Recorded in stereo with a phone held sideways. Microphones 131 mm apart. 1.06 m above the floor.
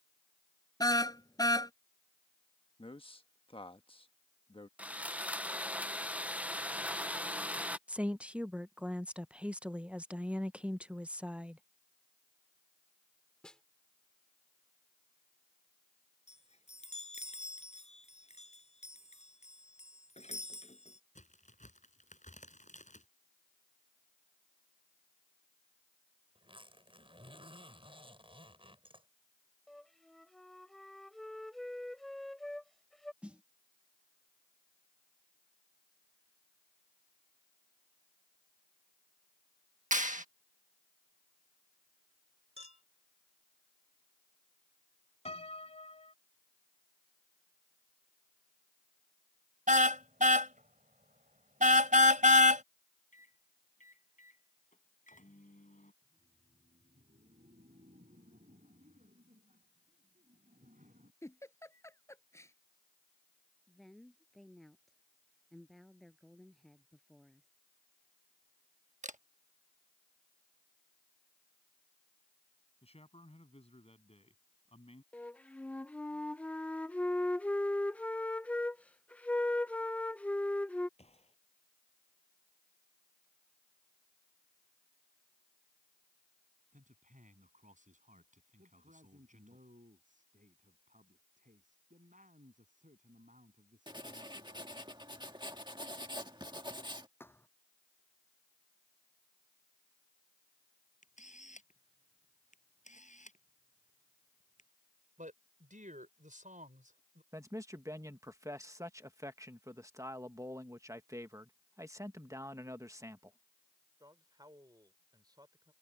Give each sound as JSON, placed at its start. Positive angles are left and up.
{"t": 0.8, "sound": "a car horn", "side_deg": 30}
{"t": 2.8, "sound": "a man speaking", "side_deg": 45}
{"t": 4.8, "sound": "sawing", "side_deg": -10}
{"t": 7.9, "sound": "a woman speaking", "side_deg": -10}
{"t": 13.4, "sound": "a snare drum", "side_deg": 5}
{"t": 16.3, "sound": "a chime", "side_deg": 60}
{"t": 21.1, "sound": "a crack", "side_deg": 70}
{"t": 26.4, "sound": "a zipper", "side_deg": -45}
{"t": 29.7, "sound": "a flute", "side_deg": 0}
{"t": 33.2, "sound": "a snare drum", "side_deg": -10}
{"t": 39.9, "sound": "a clap", "side_deg": -75}
{"t": 42.6, "sound": "a clink", "side_deg": -50}
{"t": 45.2, "sound": "a piano", "side_deg": 55}
{"t": 49.7, "sound": "a car horn", "side_deg": -80}
{"t": 53.1, "sound": "a microwave", "side_deg": 90}
{"t": 56.0, "sound": "laughter", "side_deg": -80}
{"t": 61.2, "sound": "a giggle", "side_deg": 20}
{"t": 63.7, "sound": "a woman speaking", "side_deg": 0}
{"t": 69.0, "sound": "a camera shutter", "side_deg": -70}
{"t": 72.8, "sound": "a man speaking", "side_deg": 50}
{"t": 75.1, "sound": "a flute", "side_deg": 10}
{"t": 81.0, "sound": "a gunshot", "side_deg": 50}
{"t": 86.7, "sound": "a man speaking", "side_deg": -75}
{"t": 88.6, "sound": "a man speaking", "side_deg": -85}
{"t": 93.9, "sound": "writing", "side_deg": -35}
{"t": 97.2, "sound": "a thud", "side_deg": 15}
{"t": 101.0, "sound": "a camera shutter", "side_deg": 70}
{"t": 105.2, "sound": "a man speaking", "side_deg": -80}
{"t": 107.3, "sound": "a man speaking", "side_deg": -25}
{"t": 114.0, "sound": "a man speaking", "side_deg": -30}